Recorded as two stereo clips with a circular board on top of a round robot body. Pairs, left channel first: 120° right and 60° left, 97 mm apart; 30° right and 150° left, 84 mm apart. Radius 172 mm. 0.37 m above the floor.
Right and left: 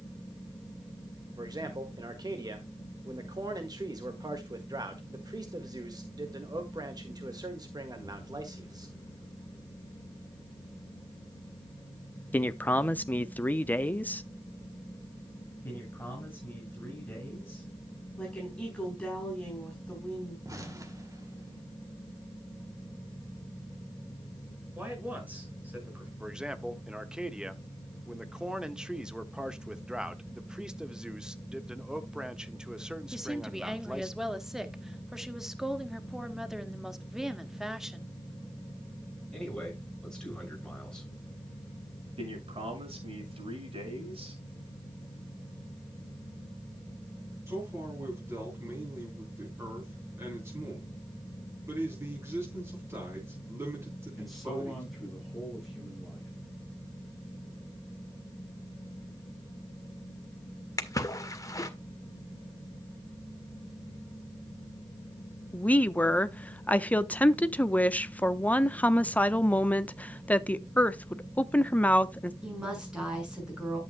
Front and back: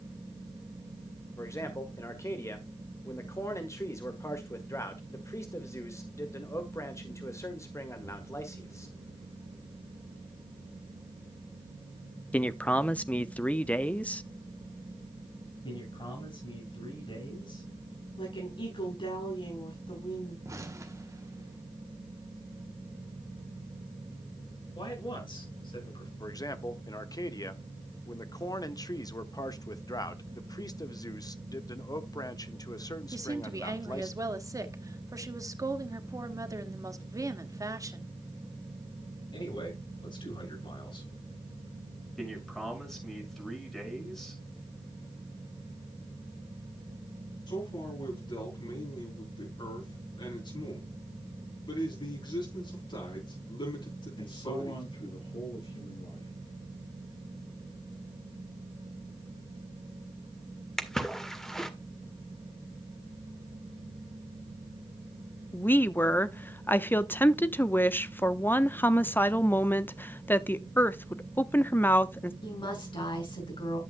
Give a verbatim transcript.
For example, in Arcadia, when the corn and trees were parched with drought, the priest of Zeus dipped an oak branch into a certain spring on Mount Lycaeus. Can you promise me three days? Can you promise me three days? Like an eagle dallying with the wind. Why at once? Said the priest. For example, in Arcadia, when the corn and trees were parched with drought, the priest of Zeus dipped an oak branch into a certain spring on Mount Lycaeus. She seemed to be angry as well as sick, for she was scolding her poor mother in the most vehement fashion. Anyway, what's two hundred miles? Can you promise me three days? So far we've dealt mainly with the Earth and its moon. But is the existence of tides limited to and so on through the whole of human life? We were, I feel tempted to wish for one homicidal moment that the earth would open her mouth and... He must die, said the girl.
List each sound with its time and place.
1.4 s a man speaking: 20° left, 1.7 m
7.9 s an explosion: 5° right, 9.5 m
12.3 s a man speaking: 75° right, 0.8 m
15.6 s a man speaking: 55° right, 6.5 m
18.2 s a woman speaking: 40° right, 6.5 m
20.4 s an explosion: 105° left, 2 m
24.8 s a man speaking: 15° right, 5.5 m
26.2 s a man speaking: 20° right, 1.4 m
33.1 s a woman speaking: 145° left, 1.6 m
39.3 s a man speaking: 40° right, 6 m
42.2 s a man speaking: 55° left, 5.5 m
47.5 s a man speaking: 5° right, 9 m
54.2 s a man speaking: 30° right, 7.5 m
60.8 s a splash: 110° right, 1.7 m
65.5 s a woman speaking: 65° right, 0.9 m
72.4 s a woman speaking: 20° right, 7 m